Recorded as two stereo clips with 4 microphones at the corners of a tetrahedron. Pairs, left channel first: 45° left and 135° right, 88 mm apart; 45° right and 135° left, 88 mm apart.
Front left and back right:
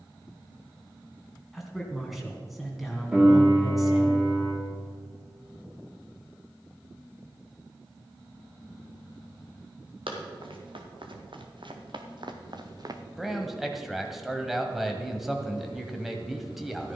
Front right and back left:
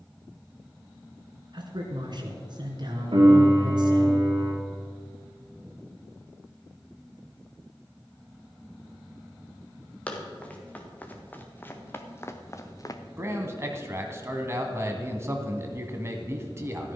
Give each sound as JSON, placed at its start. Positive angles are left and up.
{"t": 1.5, "sound": "a man speaking", "azimuth_deg": 140, "distance_m": 2.5}
{"t": 3.1, "sound": "a piano", "azimuth_deg": 155, "distance_m": 6.0}
{"t": 10.1, "sound": "running footsteps", "azimuth_deg": -120, "distance_m": 3.0}
{"t": 13.2, "sound": "a man speaking", "azimuth_deg": 140, "distance_m": 1.5}